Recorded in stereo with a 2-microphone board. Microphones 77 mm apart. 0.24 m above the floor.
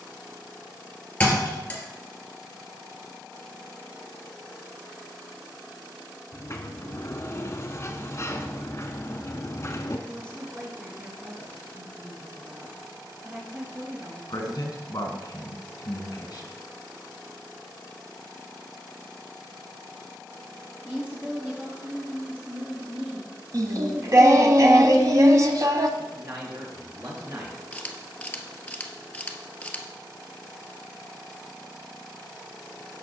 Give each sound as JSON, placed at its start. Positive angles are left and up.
{"t": 1.2, "sound": "a thud", "side_deg": 15, "distance_m": 2.5}
{"t": 6.3, "sound": "a sliding door", "side_deg": 35, "distance_m": 0.8}
{"t": 10.1, "sound": "a woman speaking", "side_deg": -35, "distance_m": 2.5}
{"t": 14.3, "sound": "a man speaking", "side_deg": 55, "distance_m": 2.5}
{"t": 20.9, "sound": "a woman speaking", "side_deg": -15, "distance_m": 4.0}
{"t": 23.5, "sound": "singing", "side_deg": -45, "distance_m": 0.8}
{"t": 26.0, "sound": "a man speaking", "side_deg": -50, "distance_m": 2.5}
{"t": 27.7, "sound": "a camera shutter", "side_deg": 15, "distance_m": 0.9}